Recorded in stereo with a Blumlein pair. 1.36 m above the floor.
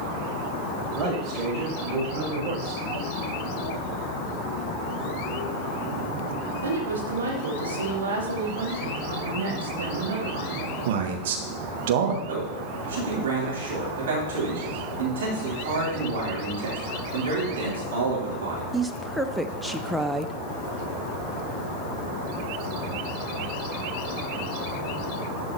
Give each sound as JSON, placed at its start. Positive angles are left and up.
{"t": 0.9, "sound": "a man speaking", "azimuth_deg": -15, "distance_m": 4.0}
{"t": 6.6, "sound": "a woman speaking", "azimuth_deg": -65, "distance_m": 2.5}
{"t": 10.8, "sound": "a man speaking", "azimuth_deg": -55, "distance_m": 1.5}
{"t": 12.3, "sound": "a man speaking", "azimuth_deg": -60, "distance_m": 4.5}
{"t": 18.7, "sound": "a woman speaking", "azimuth_deg": 0, "distance_m": 0.6}